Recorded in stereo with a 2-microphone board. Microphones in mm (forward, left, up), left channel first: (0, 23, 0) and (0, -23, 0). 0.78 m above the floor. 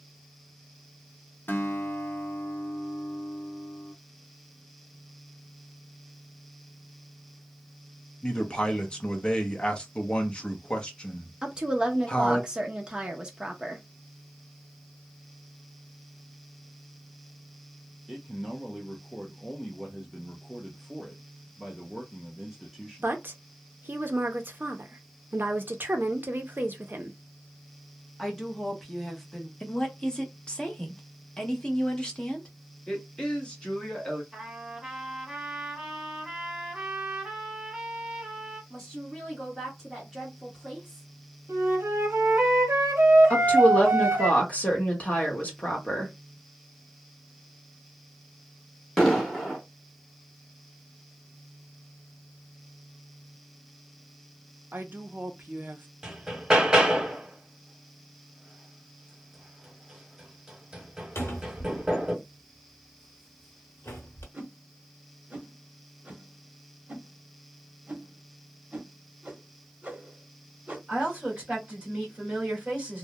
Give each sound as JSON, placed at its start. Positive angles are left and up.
{"t": 1.5, "sound": "a guitar", "side_deg": 50, "distance_m": 0.5}
{"t": 8.2, "sound": "a man speaking", "side_deg": 20, "distance_m": 0.7}
{"t": 11.4, "sound": "a woman speaking", "side_deg": -20, "distance_m": 0.5}
{"t": 18.1, "sound": "a man speaking", "side_deg": -5, "distance_m": 0.5}
{"t": 23.0, "sound": "a woman speaking", "side_deg": -45, "distance_m": 0.5}
{"t": 28.2, "sound": "a woman speaking", "side_deg": 0, "distance_m": 0.8}
{"t": 29.6, "sound": "a woman speaking", "side_deg": 20, "distance_m": 0.7}
{"t": 32.9, "sound": "a woman speaking", "side_deg": 20, "distance_m": 0.9}
{"t": 34.3, "sound": "a trumpet", "side_deg": -15, "distance_m": 1.1}
{"t": 38.7, "sound": "a woman speaking", "side_deg": 0, "distance_m": 1.5}
{"t": 41.5, "sound": "a flute", "side_deg": -70, "distance_m": 0.8}
{"t": 43.3, "sound": "a woman speaking", "side_deg": 30, "distance_m": 1.1}
{"t": 49.0, "sound": "an explosion", "side_deg": 10, "distance_m": 0.9}
{"t": 54.7, "sound": "a woman speaking", "side_deg": -45, "distance_m": 0.5}
{"t": 56.0, "sound": "hammering", "side_deg": -15, "distance_m": 0.9}
{"t": 61.1, "sound": "a cupboard door", "side_deg": 70, "distance_m": 0.9}
{"t": 64.3, "sound": "a whoosh", "side_deg": -30, "distance_m": 0.7}
{"t": 70.9, "sound": "a woman speaking", "side_deg": -25, "distance_m": 1.7}